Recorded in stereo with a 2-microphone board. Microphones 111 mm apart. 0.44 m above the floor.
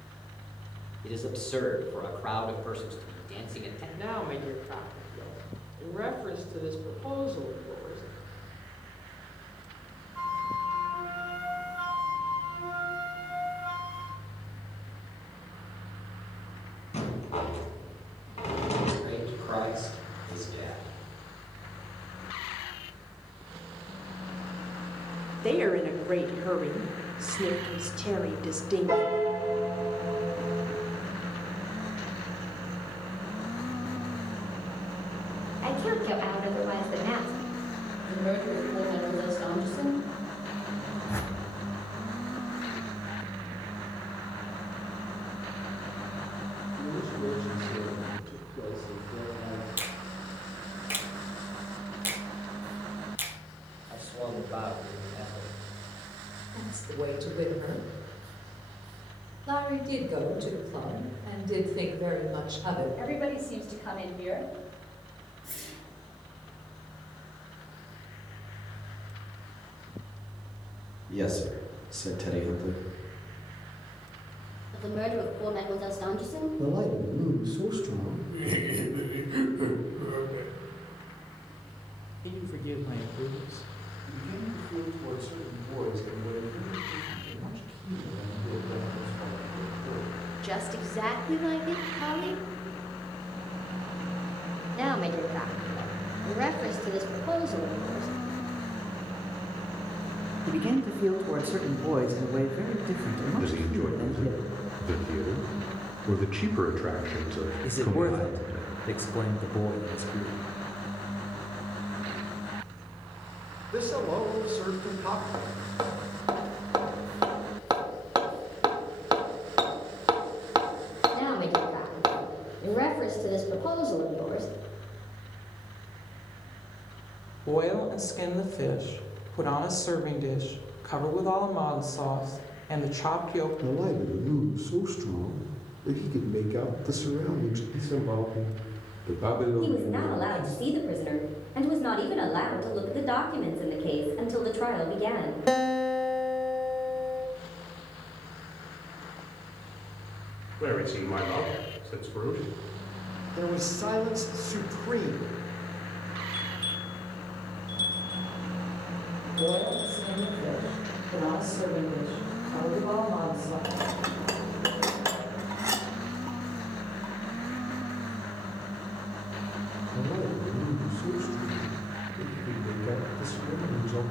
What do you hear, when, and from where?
1.0 s a man speaking: 5° left (ahead or behind), 1.4 m
4.0 s a woman speaking: 10° right (ahead or behind), 1.3 m
10.2 s a flute: 10° right (ahead or behind), 3 m
16.9 s a rattle: 90° left, 1.2 m
19.0 s a man speaking: 50° right (ahead or behind), 3.5 m
25.4 s a woman speaking: 10° right (ahead or behind), 0.9 m
28.9 s a piano: 30° right (ahead or behind), 1.0 m
35.6 s a woman speaking: 25° right (ahead or behind), 1.5 m
38.0 s a woman speaking: 5° left (ahead or behind), 3 m
41.1 s a whoosh: 25° left (ahead or behind), 0.9 m
46.8 s a man speaking: 40° left (ahead or behind), 4 m
49.8 s a finger snap: 20° right (ahead or behind), 0.7 m
53.9 s a man speaking: 15° right (ahead or behind), 1.7 m
56.5 s a woman speaking: 40° right (ahead or behind), 1.8 m
63.0 s a woman speaking: 10° left (ahead or behind), 1.3 m
65.4 s a whoosh: centre (ahead or behind), 3.5 m
71.1 s a man speaking: 5° left (ahead or behind), 2.5 m
74.7 s a woman speaking: centre (ahead or behind), 1.4 m
76.6 s a man speaking: 40° right (ahead or behind), 1.5 m
78.3 s laughter: 55° right (ahead or behind), 1.4 m
82.2 s a man speaking: 25° left (ahead or behind), 0.8 m
84.1 s a man speaking: 55° right (ahead or behind), 3 m
90.4 s a woman speaking: 5° left (ahead or behind), 1.2 m
94.8 s a woman speaking: 10° right (ahead or behind), 0.9 m
100.5 s a man speaking: 20° right (ahead or behind), 0.8 m
103.4 s a man speaking: 5° right (ahead or behind), 0.8 m
107.6 s a man speaking: 20° left (ahead or behind), 0.8 m
113.7 s a man speaking: 15° right (ahead or behind), 1.3 m
115.3 s hammering: 40° right (ahead or behind), 0.8 m
121.1 s a woman speaking: 40° left (ahead or behind), 1.2 m
127.5 s a woman speaking: 30° left (ahead or behind), 0.9 m
133.6 s a man speaking: 30° right (ahead or behind), 1.0 m
137.7 s a man speaking: 25° right (ahead or behind), 0.9 m
139.6 s a woman speaking: 25° left (ahead or behind), 1.2 m
145.5 s a guitar: 5° left (ahead or behind), 0.6 m
150.6 s a man speaking: 15° left (ahead or behind), 1.6 m
153.4 s a man speaking: 30° right (ahead or behind), 1.2 m
156.3 s a bell: 40° left (ahead or behind), 4 m
159.4 s a woman speaking: 30° right (ahead or behind), 4 m
163.6 s dishes clattering: 25° right (ahead or behind), 0.7 m
169.9 s a man speaking: 25° left (ahead or behind), 1.6 m